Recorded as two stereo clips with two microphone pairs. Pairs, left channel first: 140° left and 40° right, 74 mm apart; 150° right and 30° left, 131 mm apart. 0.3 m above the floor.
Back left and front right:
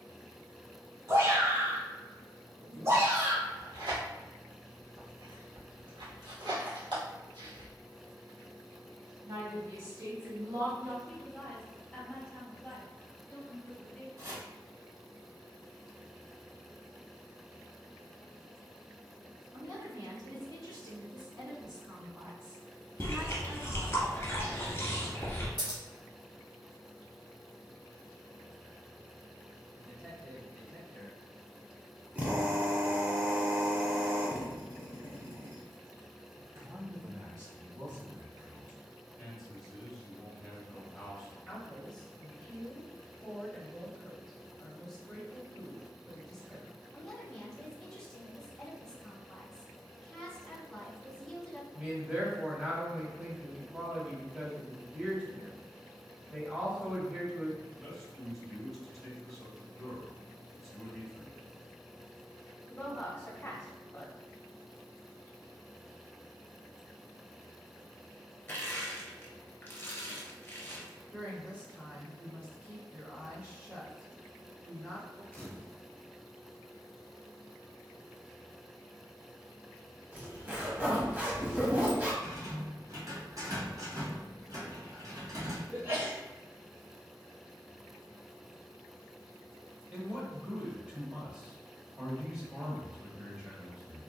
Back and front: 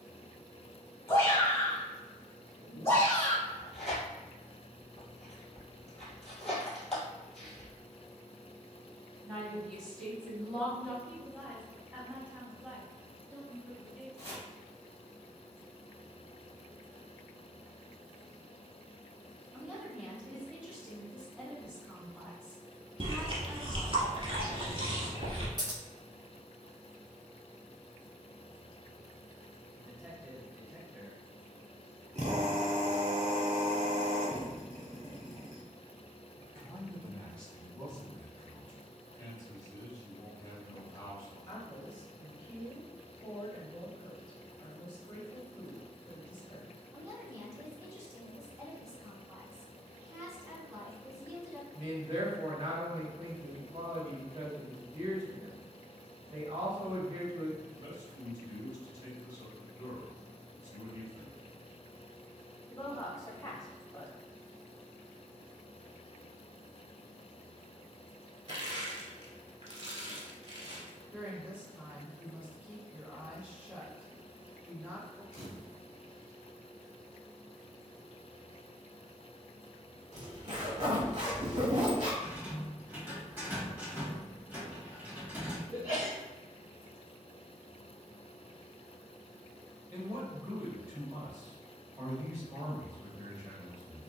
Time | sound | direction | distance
1.1 | a shout | 80° right | 1.7 m
3.5 | tearing paper | 60° right | 1.7 m
9.2 | a woman speaking | 65° right | 1.9 m
11.1 | a woman speaking | 85° left | 1.4 m
14.2 | chopping | 80° right | 1.6 m
19.5 | a woman speaking | 45° right | 2.0 m
23.0 | chewing | 80° left | 1.0 m
25.6 | scissors | 25° right | 1.3 m
29.8 | a man speaking | 5° right | 1.0 m
32.1 | a drill | 25° left | 1.4 m
36.4 | a man speaking | 65° right | 1.9 m
39.2 | a man speaking | 125° right | 1.2 m
41.5 | a woman speaking | 140° right | 1.3 m
46.9 | a woman speaking | 65° left | 0.9 m
51.7 | a man speaking | 25° left | 1.3 m
57.6 | a man speaking | 50° left | 1.7 m
62.7 | a woman speaking | 175° right | 1.6 m
68.5 | crushing | 75° left | 1.0 m
71.1 | a woman speaking | 15° right | 1.2 m
75.3 | a camera shutter | 70° left | 1.0 m
80.1 | a zipper | 20° left | 0.9 m
82.2 | a rattle | 40° right | 1.3 m
85.7 | a sneeze | straight ahead | 1.5 m
89.9 | a man speaking | 10° left | 1.2 m